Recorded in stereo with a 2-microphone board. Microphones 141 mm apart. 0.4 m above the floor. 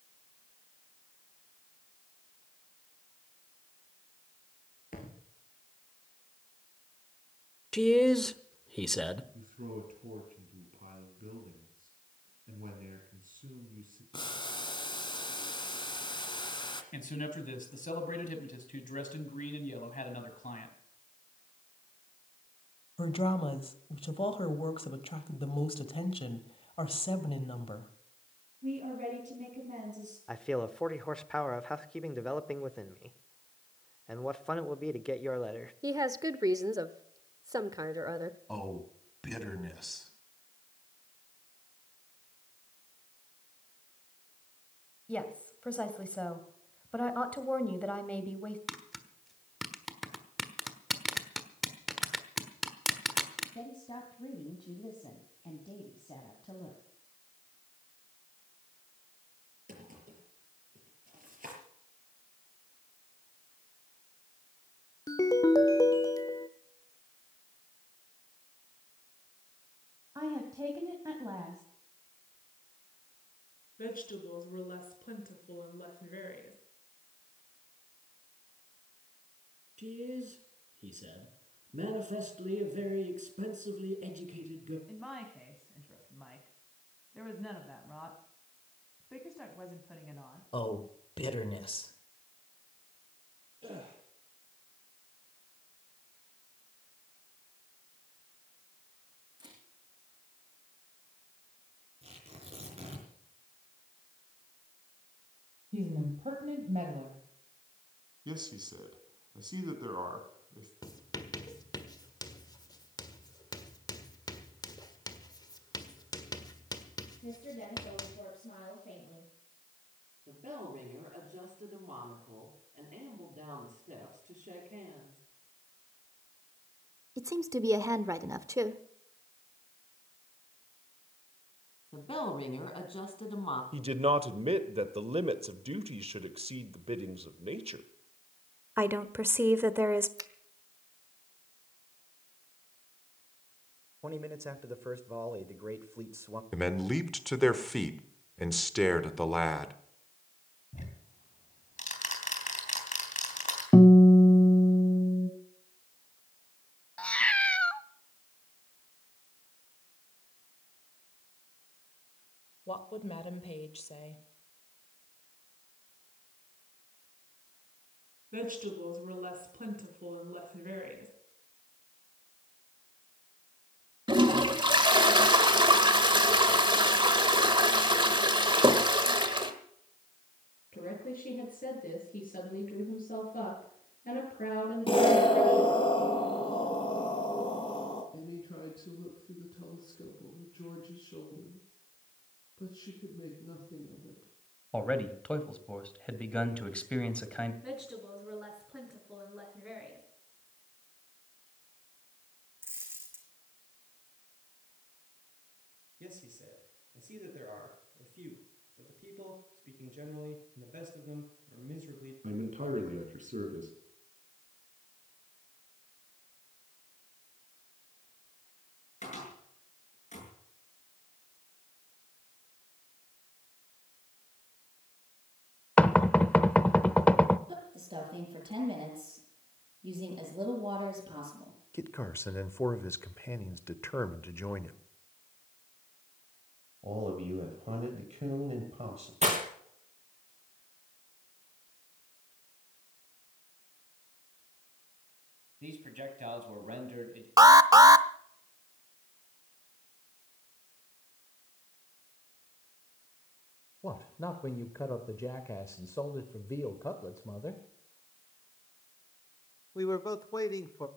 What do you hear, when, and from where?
4.9 s a thud: 80° left, 5 m
7.7 s a man speaking: 5° left (ahead or behind), 1.0 m
9.3 s a man speaking: 75° right (ahead or behind), 3.5 m
14.1 s boiling: 35° left (ahead or behind), 1.3 m
16.9 s a man speaking: 70° left (ahead or behind), 3 m
23.0 s a woman speaking: 40° left (ahead or behind), 1.7 m
28.6 s a woman speaking: 60° right (ahead or behind), 4.5 m
30.3 s a man speaking: 5° left (ahead or behind), 0.8 m
35.8 s a woman speaking: 25° right (ahead or behind), 0.9 m
38.5 s a man speaking: centre (ahead or behind), 3 m
45.1 s a woman speaking: 10° left (ahead or behind), 2 m
48.7 s tapping: centre (ahead or behind), 1.3 m
53.5 s a woman speaking: 35° left (ahead or behind), 2.5 m
59.7 s a drawer: 80° right, 6 m
65.1 s a ringtone: 25° left (ahead or behind), 0.7 m
70.2 s a woman speaking: 25° right (ahead or behind), 2.5 m
73.8 s a woman speaking: 80° left, 4.5 m
79.8 s a man speaking: 60° right (ahead or behind), 4 m
84.9 s a woman speaking: centre (ahead or behind), 2.5 m
90.5 s a man speaking: 40° left (ahead or behind), 1.7 m
93.6 s a gasp: 40° right (ahead or behind), 7 m
99.4 s a camera shutter: 30° right (ahead or behind), 7.5 m
102.0 s tearing paper: 45° right (ahead or behind), 5.5 m
105.7 s a woman speaking: 55° right (ahead or behind), 2.5 m
108.2 s a man speaking: 30° right (ahead or behind), 3 m
110.8 s writing: 30° left (ahead or behind), 1.5 m
117.2 s a woman speaking: 70° left (ahead or behind), 7.5 m
120.3 s a woman speaking: 60° right (ahead or behind), 6.5 m
127.2 s a woman speaking: 20° right (ahead or behind), 0.8 m
131.9 s a woman speaking: 40° left (ahead or behind), 3 m
133.7 s a man speaking: 45° right (ahead or behind), 1.2 m
138.8 s a woman speaking: 15° right (ahead or behind), 1.0 m
140.2 s a finger snap: 25° right (ahead or behind), 0.9 m
144.0 s a man speaking: 20° right (ahead or behind), 1.1 m
146.5 s a man speaking: centre (ahead or behind), 1.2 m
150.7 s ticking: 65° left (ahead or behind), 3 m
153.7 s a guitar: 20° left (ahead or behind), 1.0 m
157.0 s a cat meowing: 10° left (ahead or behind), 0.6 m
162.7 s a woman speaking: 50° left (ahead or behind), 1.5 m
168.3 s a woman speaking: 75° right (ahead or behind), 4.5 m
174.1 s a toilet flushing: 35° right (ahead or behind), 1.7 m
180.7 s a woman speaking: 80° left, 8.5 m
184.9 s an explosion: 40° left (ahead or behind), 3 m
188.1 s a woman speaking: 40° left (ahead or behind), 4.5 m
194.7 s a man speaking: 10° left (ahead or behind), 2 m
197.6 s a woman speaking: 10° right (ahead or behind), 5.5 m
202.6 s a dropped coin: 15° right (ahead or behind), 2.5 m
206.0 s a man speaking: 75° right (ahead or behind), 6.5 m
212.2 s a man speaking: 65° right (ahead or behind), 4.5 m
219.0 s a cupboard door: 60° left (ahead or behind), 7.5 m
225.8 s knocking: 10° left (ahead or behind), 0.7 m
227.5 s a woman speaking: 35° right (ahead or behind), 8 m
231.7 s a man speaking: 20° left (ahead or behind), 1.0 m
236.8 s a man speaking: 50° right (ahead or behind), 2.5 m
239.2 s breaking glass: 50° right (ahead or behind), 4 m
245.6 s a man speaking: 65° right (ahead or behind), 3.5 m
247.4 s an alarm: 25° right (ahead or behind), 0.6 m
253.8 s a man speaking: 20° left (ahead or behind), 1.2 m
259.8 s a man speaking: 25° left (ahead or behind), 0.9 m